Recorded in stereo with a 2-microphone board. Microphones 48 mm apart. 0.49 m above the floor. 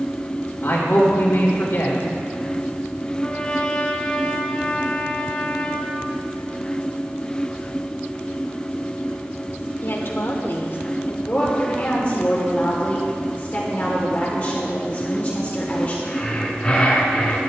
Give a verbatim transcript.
I hope you may forget. He had twelve leaves. Throw up your hands, he ordered loudly, stepping out of the ragged shed of his Winchester Edison.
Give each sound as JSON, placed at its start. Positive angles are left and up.
{"t": 0.6, "sound": "a man speaking", "side_deg": 50, "distance_m": 2.0}
{"t": 3.2, "sound": "a trumpet", "side_deg": 15, "distance_m": 1.2}
{"t": 9.8, "sound": "a woman speaking", "side_deg": 50, "distance_m": 1.1}
{"t": 11.3, "sound": "a woman speaking", "side_deg": 30, "distance_m": 1.6}
{"t": 16.1, "sound": "breathing", "side_deg": 20, "distance_m": 1.5}